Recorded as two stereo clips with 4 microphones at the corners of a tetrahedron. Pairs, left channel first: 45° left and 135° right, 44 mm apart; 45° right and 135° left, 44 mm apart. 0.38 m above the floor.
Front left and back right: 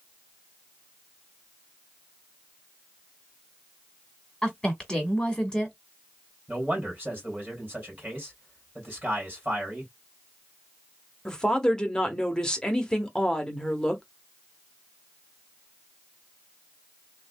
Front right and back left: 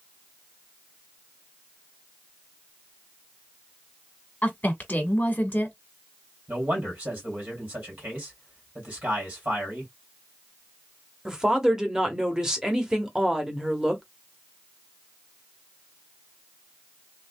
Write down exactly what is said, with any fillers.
Affecting, wasn't it? No wonder, says the wizard in such a case, that the sky is fiery. Her father did not notice anything odd in her look.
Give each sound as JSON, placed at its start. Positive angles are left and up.
{"t": 4.4, "sound": "a woman speaking", "azimuth_deg": -25, "distance_m": 1.0}
{"t": 6.5, "sound": "a man speaking", "azimuth_deg": 170, "distance_m": 2.5}
{"t": 11.2, "sound": "a woman speaking", "azimuth_deg": 85, "distance_m": 0.9}